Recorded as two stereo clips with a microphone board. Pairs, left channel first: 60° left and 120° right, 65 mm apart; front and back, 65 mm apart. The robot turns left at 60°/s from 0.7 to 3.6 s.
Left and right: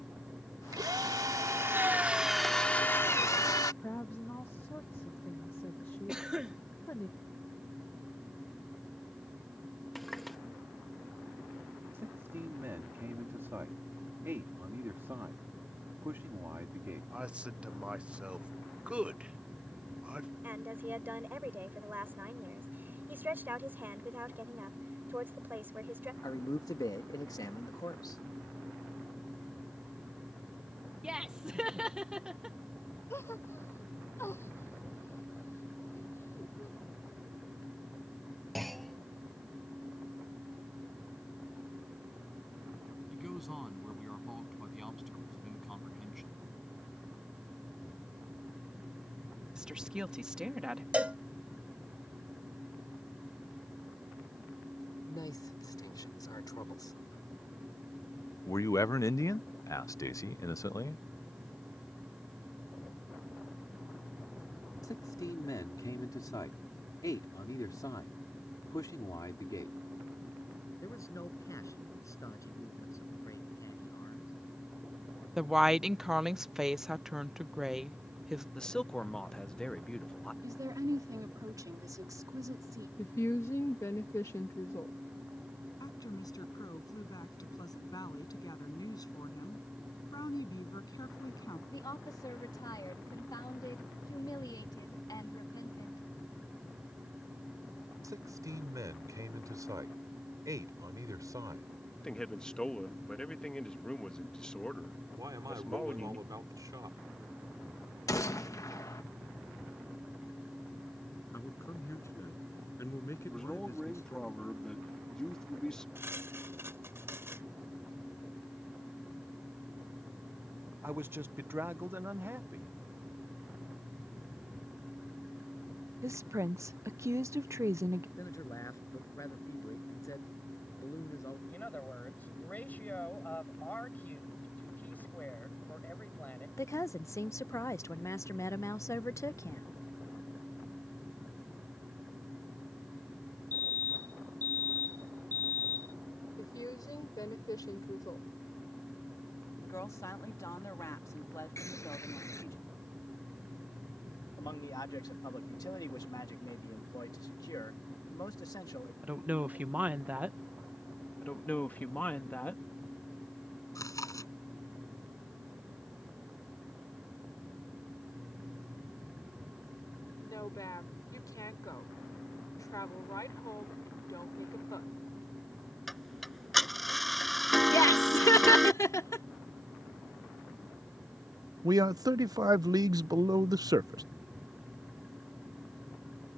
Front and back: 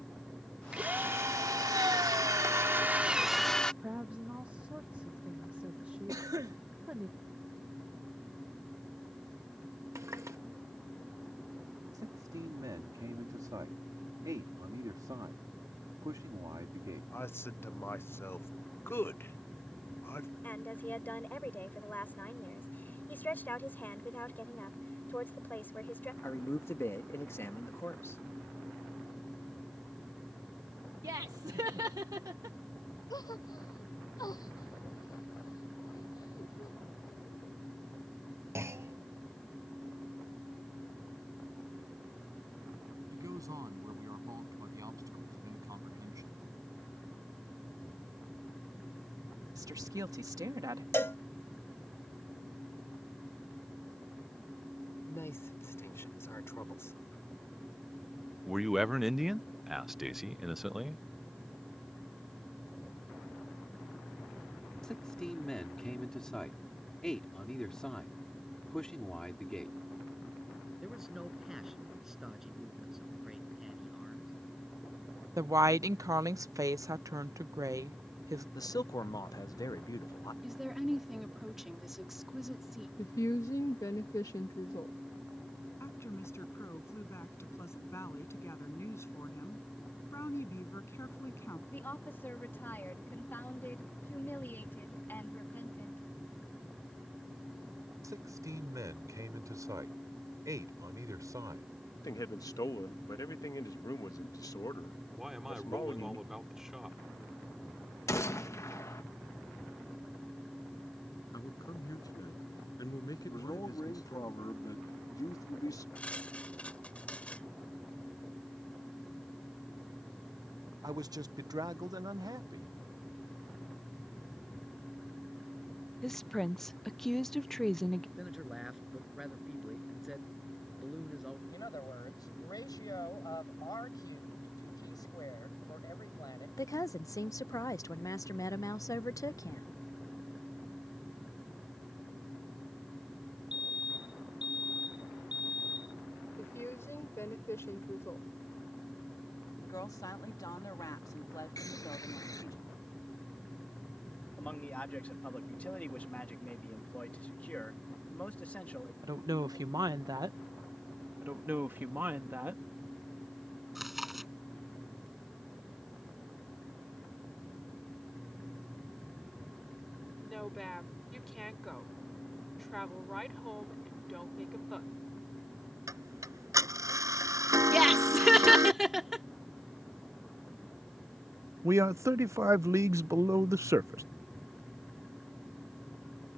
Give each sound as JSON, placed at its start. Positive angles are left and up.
{"t": 0.7, "sound": "a drill", "azimuth_deg": -110}
{"t": 3.8, "sound": "a woman speaking", "azimuth_deg": 115}
{"t": 6.1, "sound": "a cough", "azimuth_deg": 165}
{"t": 9.9, "sound": "a running tap", "azimuth_deg": 150}
{"t": 11.9, "sound": "a man speaking", "azimuth_deg": -170}
{"t": 17.1, "sound": "a man speaking", "azimuth_deg": -50}
{"t": 20.4, "sound": "a woman speaking", "azimuth_deg": -60}
{"t": 26.2, "sound": "a man speaking", "azimuth_deg": 50}
{"t": 31.0, "sound": "laughter", "azimuth_deg": 165}
{"t": 33.1, "sound": "a gasp", "azimuth_deg": 10}
{"t": 38.5, "sound": "a clunk", "azimuth_deg": 150}
{"t": 43.1, "sound": "a man speaking", "azimuth_deg": 155}
{"t": 49.5, "sound": "a woman speaking", "azimuth_deg": 165}
{"t": 50.9, "sound": "a cowbell", "azimuth_deg": -50}
{"t": 55.1, "sound": "a man speaking", "azimuth_deg": 50}
{"t": 58.5, "sound": "a man speaking", "azimuth_deg": 95}
{"t": 64.8, "sound": "a man speaking", "azimuth_deg": 80}
{"t": 70.8, "sound": "a man speaking", "azimuth_deg": 100}
{"t": 75.4, "sound": "a woman speaking", "azimuth_deg": 160}
{"t": 78.5, "sound": "a man speaking", "azimuth_deg": -15}
{"t": 80.4, "sound": "a woman speaking", "azimuth_deg": -95}
{"t": 83.0, "sound": "a woman speaking", "azimuth_deg": 25}
{"t": 85.8, "sound": "a woman speaking", "azimuth_deg": 45}
{"t": 91.7, "sound": "a woman speaking", "azimuth_deg": 60}
{"t": 98.0, "sound": "a man speaking", "azimuth_deg": -150}
{"t": 102.0, "sound": "a man speaking", "azimuth_deg": -15}
{"t": 105.2, "sound": "a man speaking", "azimuth_deg": -95}
{"t": 108.1, "sound": "a gunshot", "azimuth_deg": 35}
{"t": 111.3, "sound": "a man speaking", "azimuth_deg": 15}
{"t": 113.2, "sound": "a man speaking", "azimuth_deg": -20}
{"t": 116.0, "sound": "cutlery clinking", "azimuth_deg": -70}
{"t": 120.8, "sound": "a man speaking", "azimuth_deg": -175}
{"t": 126.0, "sound": "a woman speaking", "azimuth_deg": -80}
{"t": 128.2, "sound": "a man speaking", "azimuth_deg": 95}
{"t": 131.5, "sound": "a man speaking", "azimuth_deg": 0}
{"t": 136.6, "sound": "a woman speaking", "azimuth_deg": 25}
{"t": 143.5, "sound": "a fire alarm", "azimuth_deg": -105}
{"t": 146.4, "sound": "a woman speaking", "azimuth_deg": 45}
{"t": 149.6, "sound": "a woman speaking", "azimuth_deg": 25}
{"t": 151.6, "sound": "a bird", "azimuth_deg": 20}
{"t": 154.4, "sound": "a man speaking", "azimuth_deg": 70}
{"t": 159.0, "sound": "a woman speaking", "azimuth_deg": 175}
{"t": 161.2, "sound": "a woman speaking", "azimuth_deg": 125}
{"t": 163.8, "sound": "chewing", "azimuth_deg": 95}
{"t": 170.2, "sound": "a woman speaking", "azimuth_deg": 90}
{"t": 175.9, "sound": "ticking", "azimuth_deg": 150}
{"t": 177.7, "sound": "laughter", "azimuth_deg": 95}
{"t": 181.6, "sound": "a man speaking", "azimuth_deg": -135}